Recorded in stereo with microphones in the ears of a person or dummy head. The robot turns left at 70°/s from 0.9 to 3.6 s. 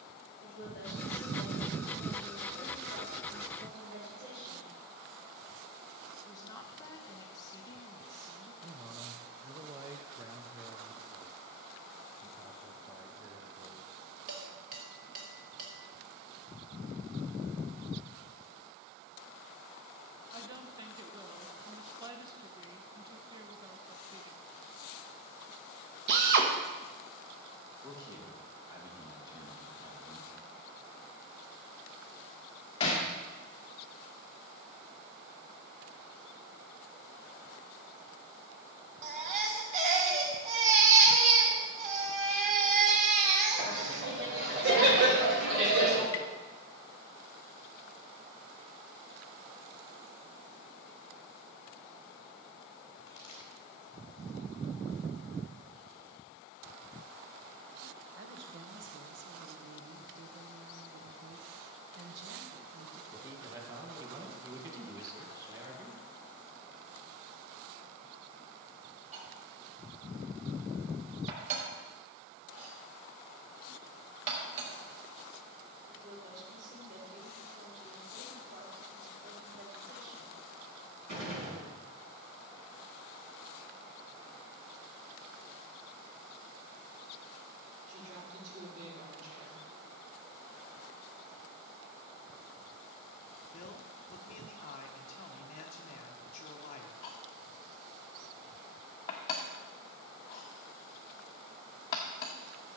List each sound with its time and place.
0.4 s a woman speaking: 70° left, 3.5 m; by 4.7 s 120° right, 3.5 m
6.3 s a woman speaking: 20° left (ahead or behind), 1.2 m
8.6 s a man speaking: 15° right (ahead or behind), 0.7 m
14.3 s dishes clattering: 55° right (ahead or behind), 1.5 m
20.3 s a woman speaking: 20° right (ahead or behind), 1.1 m
26.1 s a drill: 65° right (ahead or behind), 1.7 m
27.8 s a man speaking: 15° right (ahead or behind), 2 m
32.8 s hammering: 30° left (ahead or behind), 2 m
39.0 s a baby crying: 45° right (ahead or behind), 2.5 m
43.6 s laughter: 65° right (ahead or behind), 3 m
46.1 s tapping: 25° left (ahead or behind), 0.6 m
53.1 s a pop: 30° left (ahead or behind), 2.5 m
58.1 s a woman speaking: 70° right (ahead or behind), 1.4 m
63.1 s a man speaking: 20° right (ahead or behind), 2.0 m
69.1 s cutlery clinking: 45° right (ahead or behind), 4.5 m
75.9 s a woman speaking: 55° right (ahead or behind), 3 m
81.1 s a gunshot: 50° right (ahead or behind), 6 m
87.9 s a woman speaking: 70° right (ahead or behind), 4.5 m
93.5 s a man speaking: 40° left (ahead or behind), 1.2 m
97.0 s cutlery clinking: 25° left (ahead or behind), 1.1 m